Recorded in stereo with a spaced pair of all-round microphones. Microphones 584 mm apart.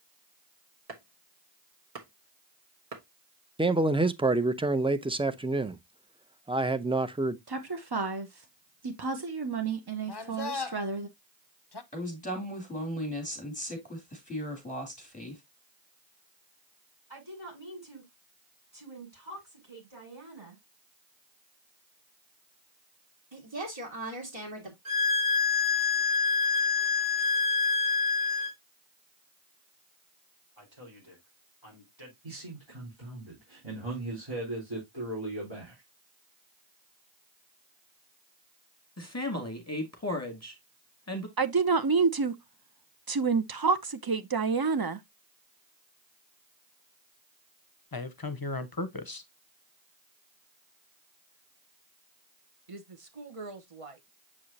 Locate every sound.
0.9 s chopping: 80° right, 1.6 m
3.6 s a man speaking: 10° right (ahead or behind), 0.5 m
7.5 s a woman speaking: 40° right (ahead or behind), 0.9 m
10.1 s a man speaking: 45° left (ahead or behind), 0.7 m
11.9 s a woman speaking: 15° left (ahead or behind), 3 m
17.1 s a woman speaking: 50° right (ahead or behind), 6.5 m
23.3 s a woman speaking: 70° right (ahead or behind), 2 m
24.9 s a violin: 70° right (ahead or behind), 5 m
30.6 s a man speaking: 50° right (ahead or behind), 4 m
32.2 s a man speaking: 50° right (ahead or behind), 3.5 m
39.0 s a man speaking: 25° left (ahead or behind), 2 m
41.4 s a woman speaking: 40° right (ahead or behind), 0.6 m
47.9 s a man speaking: 40° left (ahead or behind), 0.7 m
52.7 s a woman speaking: 65° right (ahead or behind), 1.2 m